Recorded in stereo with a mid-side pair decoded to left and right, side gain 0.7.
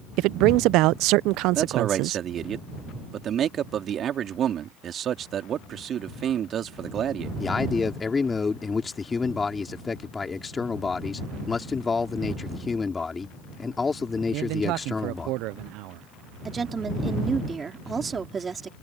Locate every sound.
0.2 s a man speaking: 60° right
1.6 s a man speaking: 40° right
7.4 s a man speaking: 20° left
14.3 s a man speaking: 65° right
16.4 s a woman speaking: 25° right